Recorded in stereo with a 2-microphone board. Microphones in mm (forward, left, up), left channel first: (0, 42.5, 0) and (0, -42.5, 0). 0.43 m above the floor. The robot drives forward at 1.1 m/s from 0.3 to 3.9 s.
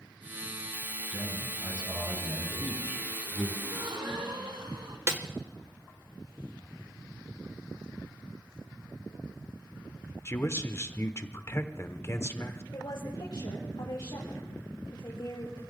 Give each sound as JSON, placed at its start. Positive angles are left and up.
{"t": 1.1, "sound": "a man speaking", "side_deg": -40, "distance_m": 6.5}
{"t": 3.6, "sound": "a gasp", "side_deg": -75, "distance_m": 4.0}
{"t": 5.1, "sound": "a snare drum", "side_deg": -35, "distance_m": 1.2}
{"t": 10.2, "sound": "a man speaking", "side_deg": 30, "distance_m": 0.9}
{"t": 12.7, "sound": "a woman speaking", "side_deg": 65, "distance_m": 2.5}